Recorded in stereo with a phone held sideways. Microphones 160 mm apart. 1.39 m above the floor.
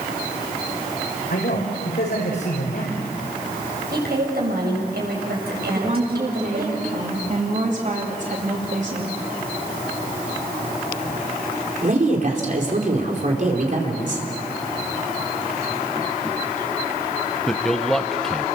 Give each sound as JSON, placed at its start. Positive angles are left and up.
{"t": 1.3, "sound": "a man speaking", "side_deg": 85, "distance_m": 4.5}
{"t": 3.9, "sound": "a woman speaking", "side_deg": -80, "distance_m": 7.0}
{"t": 5.8, "sound": "a woman speaking", "side_deg": -50, "distance_m": 3.0}
{"t": 11.8, "sound": "a woman speaking", "side_deg": -55, "distance_m": 4.5}
{"t": 17.5, "sound": "a man speaking", "side_deg": 0, "distance_m": 1.1}